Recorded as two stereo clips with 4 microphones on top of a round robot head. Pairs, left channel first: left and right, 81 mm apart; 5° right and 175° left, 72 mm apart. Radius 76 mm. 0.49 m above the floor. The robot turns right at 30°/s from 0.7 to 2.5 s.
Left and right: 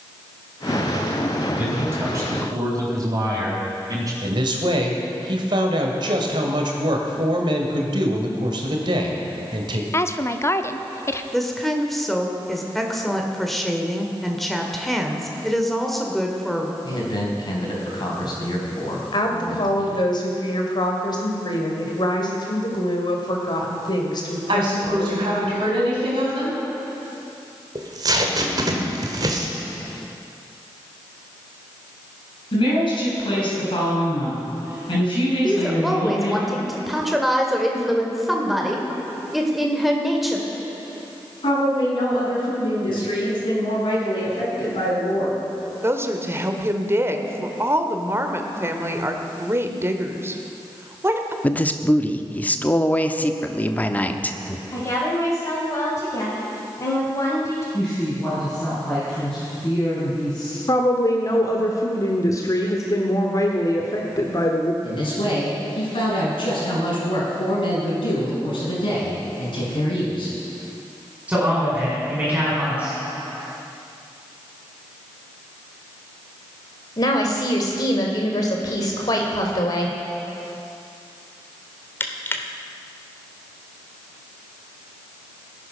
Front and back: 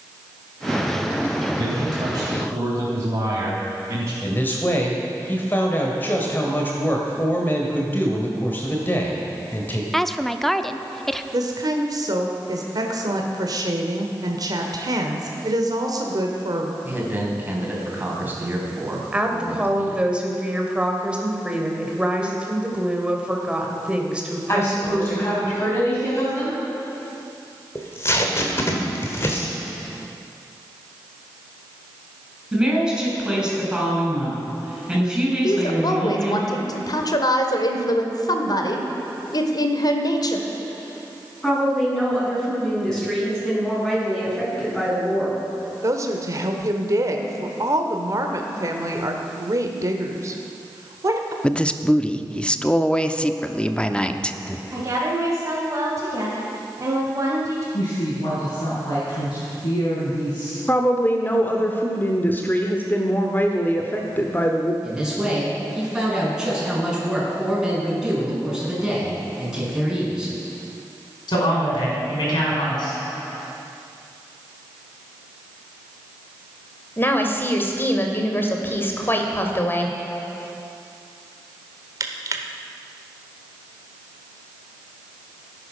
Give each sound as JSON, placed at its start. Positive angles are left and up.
{"t": 1.6, "sound": "a man speaking", "azimuth_deg": -160, "distance_m": 3.5}
{"t": 4.2, "sound": "a man speaking", "azimuth_deg": -70, "distance_m": 2.0}
{"t": 9.9, "sound": "a woman speaking", "azimuth_deg": 80, "distance_m": 0.8}
{"t": 11.3, "sound": "a woman speaking", "azimuth_deg": 175, "distance_m": 1.5}
{"t": 16.8, "sound": "a man speaking", "azimuth_deg": 115, "distance_m": 4.0}
{"t": 19.1, "sound": "a woman speaking", "azimuth_deg": 105, "distance_m": 2.5}
{"t": 24.5, "sound": "a woman speaking", "azimuth_deg": -60, "distance_m": 5.5}
{"t": 27.8, "sound": "tape being pulled", "azimuth_deg": -55, "distance_m": 1.6}
{"t": 32.5, "sound": "a woman speaking", "azimuth_deg": 95, "distance_m": 6.5}
{"t": 35.4, "sound": "a woman speaking", "azimuth_deg": 0, "distance_m": 1.7}
{"t": 41.4, "sound": "a woman speaking", "azimuth_deg": 75, "distance_m": 6.5}
{"t": 45.8, "sound": "a woman speaking", "azimuth_deg": -145, "distance_m": 1.5}
{"t": 51.4, "sound": "a man speaking", "azimuth_deg": 50, "distance_m": 0.8}
{"t": 54.7, "sound": "a woman speaking", "azimuth_deg": 135, "distance_m": 3.5}
{"t": 57.7, "sound": "a woman speaking", "azimuth_deg": 20, "distance_m": 6.5}
{"t": 60.7, "sound": "a woman speaking", "azimuth_deg": 50, "distance_m": 1.2}
{"t": 64.8, "sound": "a man speaking", "azimuth_deg": 90, "distance_m": 6.0}
{"t": 71.3, "sound": "a man speaking", "azimuth_deg": -15, "distance_m": 5.0}
{"t": 77.0, "sound": "a woman speaking", "azimuth_deg": 50, "distance_m": 2.5}
{"t": 82.0, "sound": "crushing", "azimuth_deg": 150, "distance_m": 1.5}